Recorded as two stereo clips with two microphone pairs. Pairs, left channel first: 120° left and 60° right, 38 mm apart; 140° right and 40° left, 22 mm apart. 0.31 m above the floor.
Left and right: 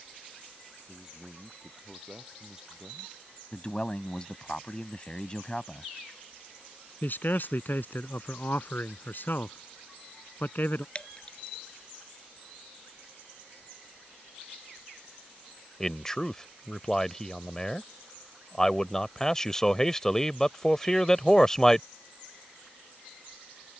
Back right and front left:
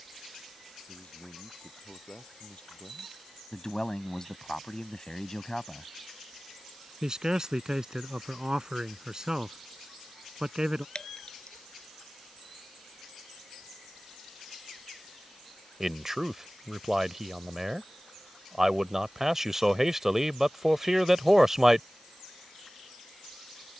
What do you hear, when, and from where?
0.9 s a man speaking: 135° right
3.5 s a man speaking: 175° left
7.0 s a man speaking: 100° left
10.9 s dripping: straight behind
15.8 s a man speaking: 75° left